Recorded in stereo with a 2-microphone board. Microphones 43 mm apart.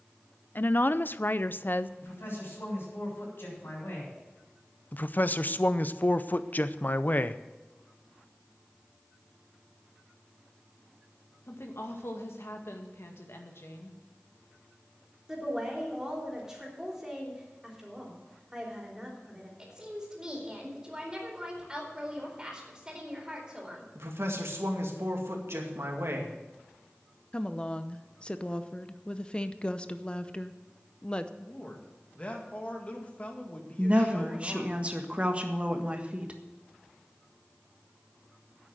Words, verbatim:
An anonymous writer says, "The professor swung his four foot just my way. The professor swung his four foot just my way. Something awful has happened," panted Emma Jane. Slip away, all in a trickle, saying, "After all, I have had enough of it." It seems to me, Anne, that you are never going to outgrow your fashion of setting your heart so on. The professor swung his four foot just my way. "Come along," said Lawford, with a faint gust of laughter. "Let..." "Lord, that hard little fellow would be..." "Never," she answered, crouching low at my feet.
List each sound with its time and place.
0.6 s a woman speaking: 50° left (ahead or behind), 0.5 m
2.0 s a man speaking: 55° left (ahead or behind), 7 m
4.9 s a man speaking: 45° left (ahead or behind), 0.6 m
11.5 s a woman speaking: 80° left, 2.0 m
15.3 s a woman speaking: 10° right (ahead or behind), 3.5 m
19.6 s a woman speaking: 20° right (ahead or behind), 4 m
23.9 s a man speaking: 75° right (ahead or behind), 2 m
27.3 s a woman speaking: 25° left (ahead or behind), 0.7 m
31.4 s a man speaking: 30° left (ahead or behind), 2 m
33.8 s a woman speaking: 30° right (ahead or behind), 1.5 m